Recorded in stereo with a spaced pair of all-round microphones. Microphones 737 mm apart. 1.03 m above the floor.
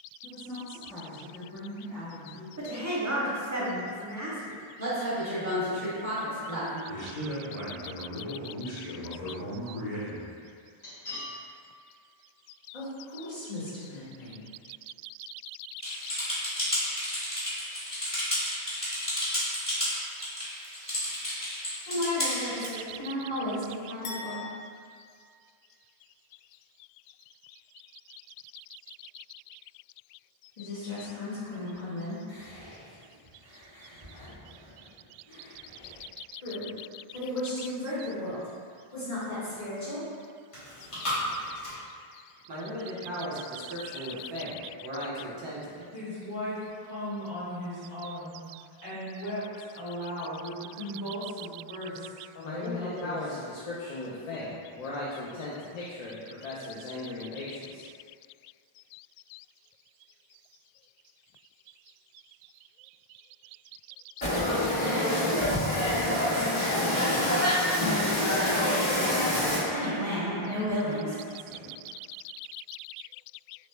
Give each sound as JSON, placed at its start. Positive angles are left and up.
{"t": 0.2, "sound": "a woman speaking", "side_deg": 5, "distance_m": 0.5}
{"t": 2.6, "sound": "a woman speaking", "side_deg": -25, "distance_m": 0.5}
{"t": 4.8, "sound": "a woman speaking", "side_deg": 85, "distance_m": 1.8}
{"t": 6.9, "sound": "a man speaking", "side_deg": 65, "distance_m": 1.1}
{"t": 10.8, "sound": "cutlery clinking", "side_deg": 65, "distance_m": 1.4}
{"t": 12.7, "sound": "a woman speaking", "side_deg": 55, "distance_m": 1.1}
{"t": 15.8, "sound": "typing on a keyboard", "side_deg": 10, "distance_m": 0.9}
{"t": 21.9, "sound": "a woman speaking", "side_deg": 65, "distance_m": 2.0}
{"t": 24.1, "sound": "a clink", "side_deg": 70, "distance_m": 0.6}
{"t": 30.6, "sound": "a woman speaking", "side_deg": 65, "distance_m": 1.1}
{"t": 32.3, "sound": "whispering", "side_deg": 55, "distance_m": 1.5}
{"t": 36.4, "sound": "a woman speaking", "side_deg": 55, "distance_m": 0.9}
{"t": 40.5, "sound": "chewing", "side_deg": 45, "distance_m": 1.0}
{"t": 42.5, "sound": "a man speaking", "side_deg": -35, "distance_m": 0.7}
{"t": 45.9, "sound": "a woman speaking", "side_deg": 80, "distance_m": 1.3}
{"t": 52.4, "sound": "a man speaking", "side_deg": 65, "distance_m": 0.5}
{"t": 64.2, "sound": "frying", "side_deg": 85, "distance_m": 1.5}
{"t": 69.7, "sound": "a woman speaking", "side_deg": -40, "distance_m": 0.9}